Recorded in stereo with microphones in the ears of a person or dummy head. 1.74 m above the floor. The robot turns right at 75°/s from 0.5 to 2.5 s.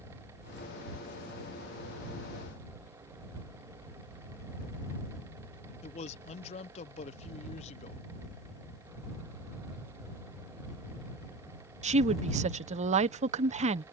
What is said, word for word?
It was undreamt of but a few years ago. She would be such a delightful companion.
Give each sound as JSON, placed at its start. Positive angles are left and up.
{"t": 5.8, "sound": "a man speaking", "side_deg": 45}
{"t": 11.8, "sound": "a woman speaking", "side_deg": -45}